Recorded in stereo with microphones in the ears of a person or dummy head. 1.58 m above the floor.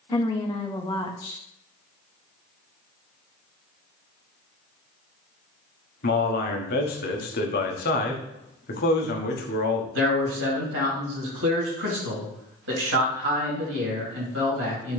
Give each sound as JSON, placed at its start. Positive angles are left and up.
{"t": 0.1, "sound": "a woman speaking", "side_deg": 20, "distance_m": 0.7}
{"t": 6.0, "sound": "a man speaking", "side_deg": 45, "distance_m": 0.9}
{"t": 9.9, "sound": "a man speaking", "side_deg": -80, "distance_m": 2.5}